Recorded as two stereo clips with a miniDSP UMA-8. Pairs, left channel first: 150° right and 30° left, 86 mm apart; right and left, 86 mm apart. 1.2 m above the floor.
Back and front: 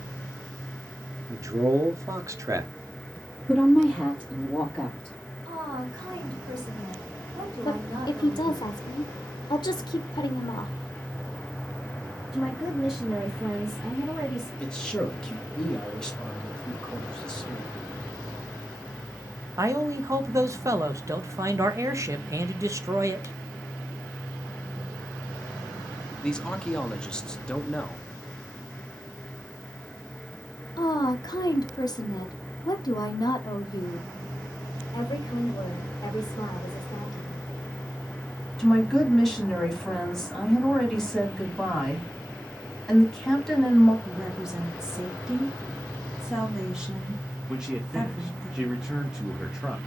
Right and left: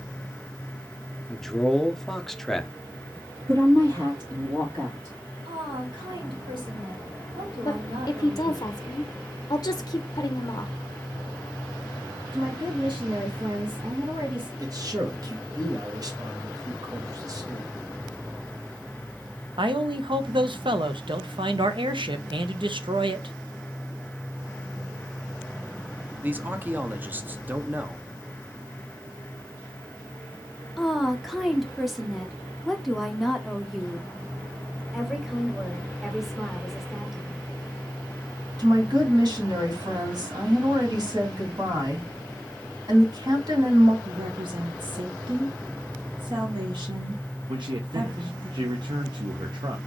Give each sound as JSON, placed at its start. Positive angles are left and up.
{"t": 1.3, "sound": "a man speaking", "azimuth_deg": -5, "distance_m": 0.7}
{"t": 3.5, "sound": "a woman speaking", "azimuth_deg": 105, "distance_m": 2.5}
{"t": 5.5, "sound": "a woman speaking", "azimuth_deg": 65, "distance_m": 3.0}
{"t": 7.7, "sound": "a woman speaking", "azimuth_deg": -135, "distance_m": 0.5}
{"t": 12.3, "sound": "a woman speaking", "azimuth_deg": 115, "distance_m": 2.0}
{"t": 14.6, "sound": "a man speaking", "azimuth_deg": 130, "distance_m": 1.7}
{"t": 19.6, "sound": "a man speaking", "azimuth_deg": 80, "distance_m": 0.7}
{"t": 26.2, "sound": "a man speaking", "azimuth_deg": 140, "distance_m": 0.6}
{"t": 30.8, "sound": "a woman speaking", "azimuth_deg": 180, "distance_m": 0.7}
{"t": 34.9, "sound": "a woman speaking", "azimuth_deg": 175, "distance_m": 1.7}
{"t": 38.6, "sound": "a woman speaking", "azimuth_deg": 125, "distance_m": 3.0}
{"t": 44.0, "sound": "a woman speaking", "azimuth_deg": 110, "distance_m": 1.8}
{"t": 47.5, "sound": "a man speaking", "azimuth_deg": 110, "distance_m": 0.8}